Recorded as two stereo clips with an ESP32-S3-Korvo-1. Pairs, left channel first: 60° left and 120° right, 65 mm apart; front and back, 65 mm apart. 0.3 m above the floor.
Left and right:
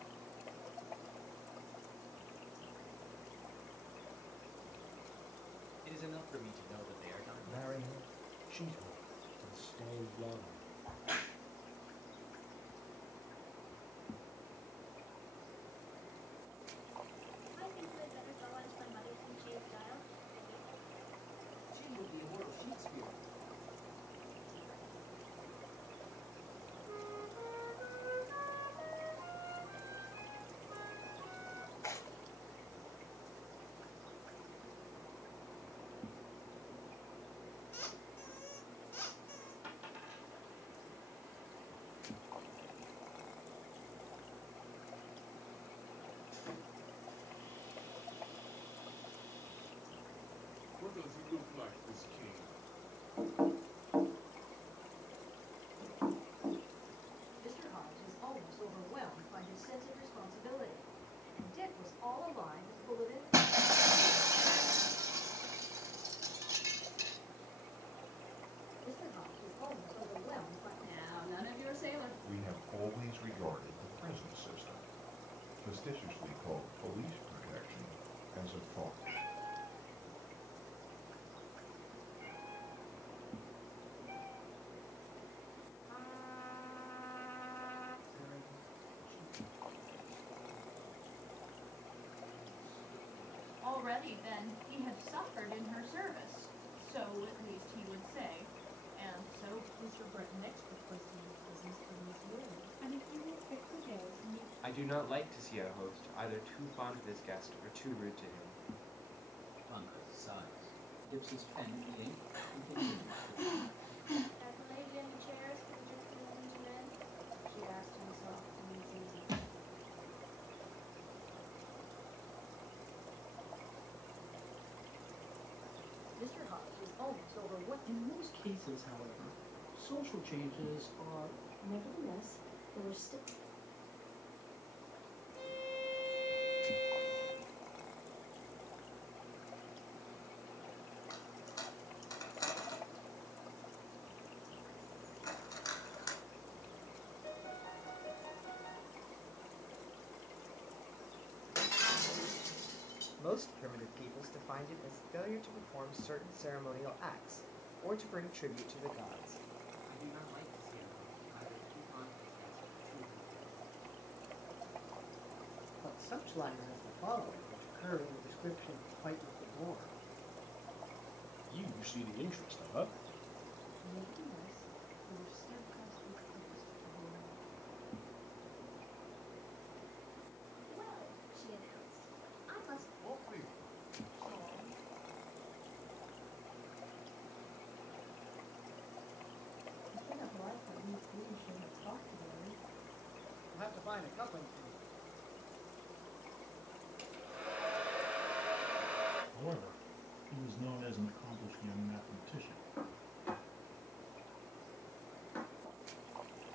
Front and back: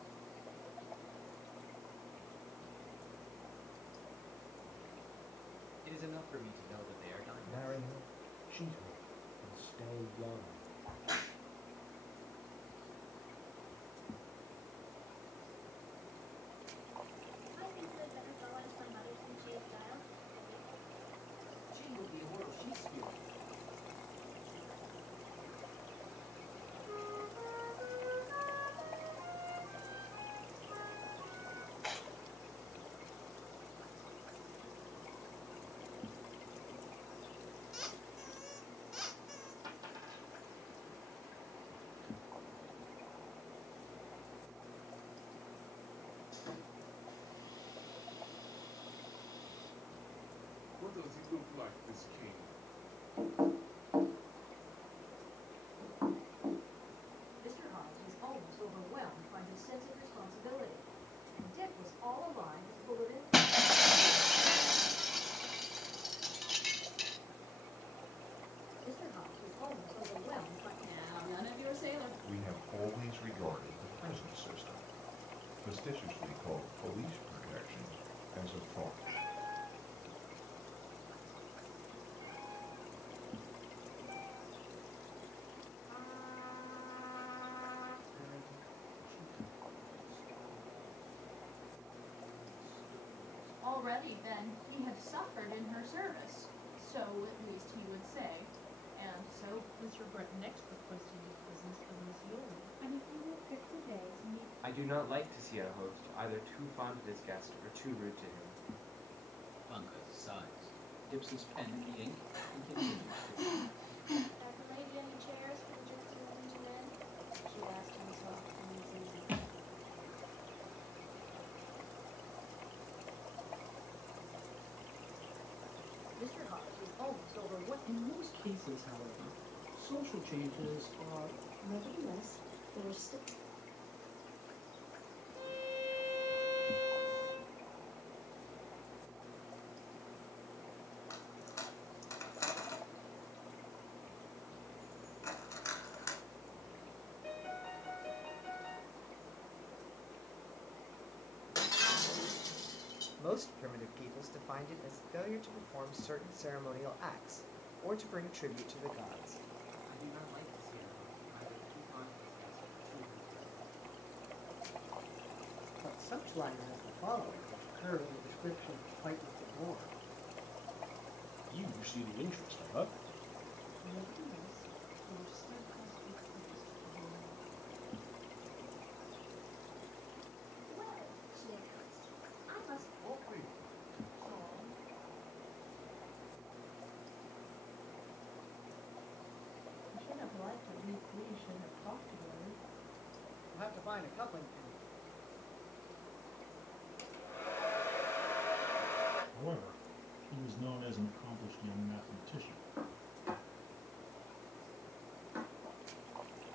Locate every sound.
5.8 s a man speaking: 125° left, 2 m; by 7.8 s 105° right, 1.8 m
7.5 s a man speaking: 10° right, 0.9 m
10.8 s a crack: 175° left, 4 m
17.6 s a woman speaking: 130° left, 3.5 m
21.7 s a man speaking: 30° left, 2 m
26.9 s a flute: 145° right, 2 m
31.8 s tearing paper: 90° left, 0.5 m
37.7 s a squeak: 100° left, 1.0 m
39.6 s a dropped coin: 175° left, 3.5 m
46.3 s sawing: 10° left, 1.9 m
50.8 s a man speaking: 155° left, 3.5 m
53.2 s knocking: straight behind, 1.4 m
57.4 s a woman speaking: 145° left, 3 m
63.3 s breaking glass: 95° right, 0.7 m
68.8 s a woman speaking: 70° left, 1.3 m
70.8 s a woman speaking: 170° right, 3.5 m
72.2 s a man speaking: 110° right, 1.1 m
79.0 s a cat meowing: 170° right, 1.7 m
85.9 s a trumpet: 5° left, 0.9 m
88.1 s a man speaking: 125° left, 3 m
93.6 s a woman speaking: straight behind, 2.5 m
99.8 s a woman speaking: 115° right, 1.6 m
102.8 s a woman speaking: 140° left, 3.5 m
104.6 s a man speaking: 140° left, 2.0 m
109.7 s a man speaking: 95° right, 1.9 m
112.3 s breathing: 15° left, 3 m
114.4 s a woman speaking: 175° right, 4 m
119.3 s a thud: 115° right, 1.2 m
126.2 s a woman speaking: 135° right, 1.2 m
127.9 s a man speaking: 125° left, 3 m
131.6 s a woman speaking: 125° left, 3 m
133.3 s scissors: 75° right, 2.5 m
135.3 s a violin: 140° left, 3 m
141.1 s a dropped coin: 40° left, 1.0 m
147.2 s a piano: 80° left, 1.5 m
151.6 s breaking glass: 20° left, 2.5 m
153.2 s a man speaking: 100° left, 0.9 m
159.9 s a man speaking: 160° right, 2.5 m
165.8 s a man speaking: 25° left, 1.4 m
171.5 s a man speaking: 25° left, 0.9 m
173.8 s a woman speaking: straight ahead, 2.5 m
180.7 s a woman speaking: 165° left, 3.5 m
183.0 s a man speaking: 145° left, 1.7 m
189.9 s a woman speaking: 70° left, 2 m
193.5 s a man speaking: 20° left, 1.2 m
197.0 s a hair dryer: 50° right, 1.1 m
199.3 s a man speaking: straight behind, 4 m
202.8 s dishes clattering: 120° left, 3.5 m